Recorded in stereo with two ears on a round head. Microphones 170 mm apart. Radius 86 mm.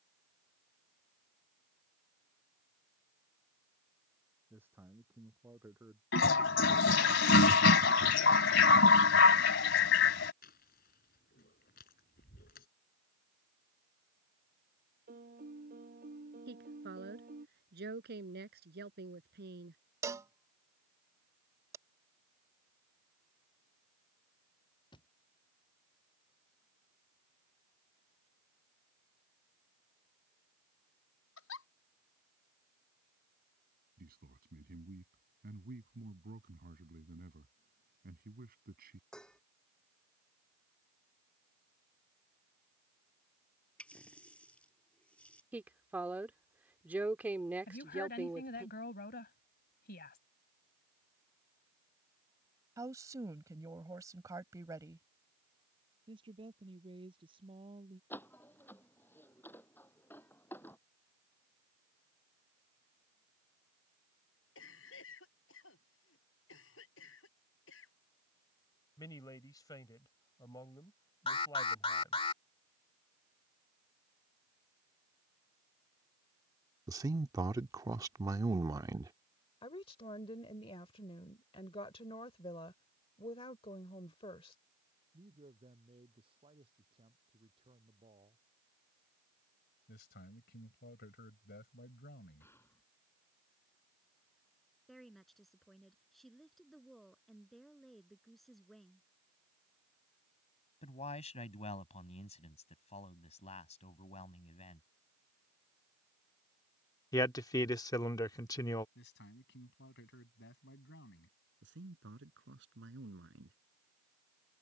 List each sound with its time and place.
4.5 s a man speaking: 10° right (ahead or behind)
6.1 s a toilet flushing: 65° left (ahead or behind)
10.4 s chewing: 50° left (ahead or behind)
15.1 s a piano: 50° right (ahead or behind)
16.5 s a woman speaking: 60° right (ahead or behind)
20.0 s a cowbell: 15° right (ahead or behind)
24.9 s a thud: 25° left (ahead or behind)
31.4 s a giggle: 75° left (ahead or behind)
34.0 s a man speaking: 50° right (ahead or behind)
39.1 s dishes clattering: 5° left (ahead or behind)
43.8 s a running tap: 5° left (ahead or behind)
45.5 s a woman speaking: 10° right (ahead or behind)
47.7 s a woman speaking: 50° left (ahead or behind)
52.8 s a woman speaking: 15° right (ahead or behind)
56.1 s a woman speaking: 25° right (ahead or behind)
58.1 s a door slam: 10° left (ahead or behind)
64.5 s a cough: 65° left (ahead or behind)
69.0 s a man speaking: 20° left (ahead or behind)
71.3 s an alarm: 30° left (ahead or behind)
76.9 s a man speaking: 20° right (ahead or behind)
79.6 s a woman speaking: 25° left (ahead or behind)
85.1 s a man speaking: 25° right (ahead or behind)
89.9 s a man speaking: 55° left (ahead or behind)
92.4 s whispering: 15° left (ahead or behind)
94.9 s a woman speaking: centre (ahead or behind)
100.8 s a man speaking: 35° left (ahead or behind)
107.1 s a man speaking: 20° left (ahead or behind)
109.0 s a man speaking: 65° left (ahead or behind)
111.6 s a man speaking: 65° right (ahead or behind)